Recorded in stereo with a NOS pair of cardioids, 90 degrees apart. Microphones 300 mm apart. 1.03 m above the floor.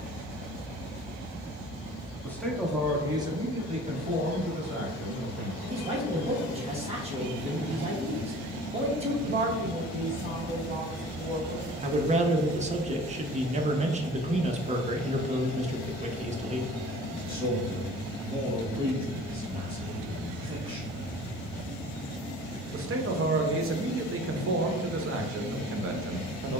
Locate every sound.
2.2 s a man speaking: 10° left, 1.3 m; by 5.5 s 40° right, 2 m
5.6 s a man speaking: 20° right, 1.0 m
9.2 s a woman speaking: 25° right, 1.8 m
11.8 s a man speaking: 25° right, 0.8 m
17.1 s a man speaking: 15° right, 1.0 m
22.7 s a man speaking: 50° right, 0.8 m